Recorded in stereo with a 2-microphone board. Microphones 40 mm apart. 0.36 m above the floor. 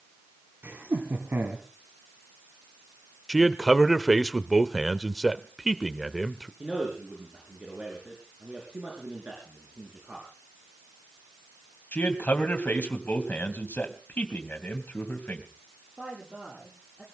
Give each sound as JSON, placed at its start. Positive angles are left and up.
{"t": 0.6, "sound": "laughter", "side_deg": -70, "distance_m": 3.0}
{"t": 3.3, "sound": "a man speaking", "side_deg": -10, "distance_m": 0.8}
{"t": 6.6, "sound": "a man speaking", "side_deg": -35, "distance_m": 6.0}
{"t": 11.9, "sound": "a man speaking", "side_deg": 50, "distance_m": 3.0}
{"t": 16.0, "sound": "a woman speaking", "side_deg": -25, "distance_m": 9.5}